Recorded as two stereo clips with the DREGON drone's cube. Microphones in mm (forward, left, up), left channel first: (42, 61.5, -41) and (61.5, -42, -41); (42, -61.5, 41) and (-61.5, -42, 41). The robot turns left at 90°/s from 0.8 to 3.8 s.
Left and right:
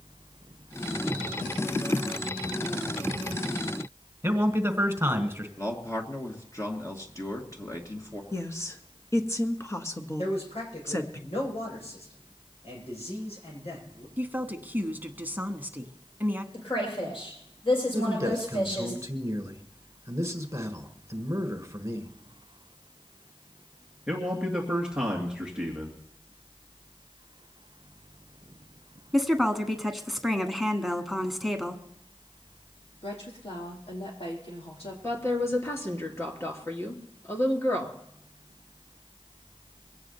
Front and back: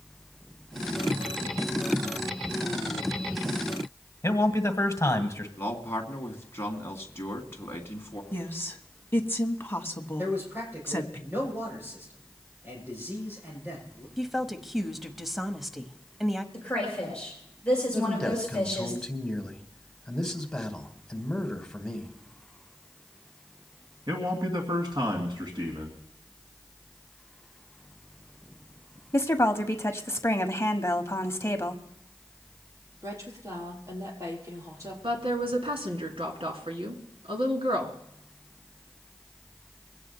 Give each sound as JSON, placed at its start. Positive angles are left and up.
{"t": 4.2, "sound": "a man speaking", "azimuth_deg": -40, "distance_m": 1.5}
{"t": 5.6, "sound": "a man speaking", "azimuth_deg": 50, "distance_m": 2.0}
{"t": 8.3, "sound": "a woman speaking", "azimuth_deg": 50, "distance_m": 1.3}
{"t": 10.2, "sound": "a man speaking", "azimuth_deg": 100, "distance_m": 8.0}
{"t": 14.2, "sound": "a woman speaking", "azimuth_deg": -105, "distance_m": 1.0}
{"t": 16.5, "sound": "a woman speaking", "azimuth_deg": 70, "distance_m": 6.0}
{"t": 17.9, "sound": "a man speaking", "azimuth_deg": -90, "distance_m": 1.6}
{"t": 24.1, "sound": "a man speaking", "azimuth_deg": -160, "distance_m": 2.5}
{"t": 29.1, "sound": "a woman speaking", "azimuth_deg": 10, "distance_m": 1.2}
{"t": 33.0, "sound": "a woman speaking", "azimuth_deg": 110, "distance_m": 5.0}
{"t": 35.0, "sound": "a woman speaking", "azimuth_deg": 160, "distance_m": 3.0}